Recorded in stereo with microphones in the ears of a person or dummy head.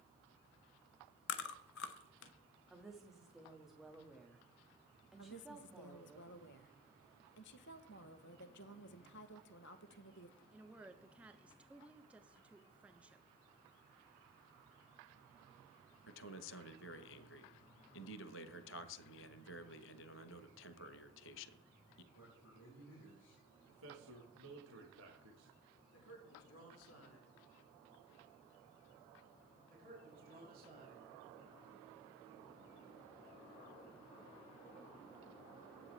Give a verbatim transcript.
Of this, Missus Dale was well aware. And she felt moreover, well aware. And she felt, moreover, that John was entitled to an opportunity of... In a word, the cat is totally destitute of friendship. Her tone had sounded very angry. Indeed, of late, her talks with me had invariably ended on a note of temporary irritation. But for many years, Professor, military tactics. The curtain was drawn aside. The curtain was drawn aside.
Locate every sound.
1.3 s chewing: 60° left (ahead or behind), 0.8 m
2.7 s a woman speaking: centre (ahead or behind), 1.8 m
5.2 s a woman speaking: 55° left (ahead or behind), 0.8 m
10.5 s a woman speaking: 10° right (ahead or behind), 1.2 m
16.1 s a man speaking: 70° left (ahead or behind), 0.9 m
22.1 s a man speaking: 70° left (ahead or behind), 5 m
23.7 s a man speaking: 75° right (ahead or behind), 1.3 m
25.9 s a man speaking: 80° left, 3 m
29.7 s a man speaking: 50° right (ahead or behind), 3 m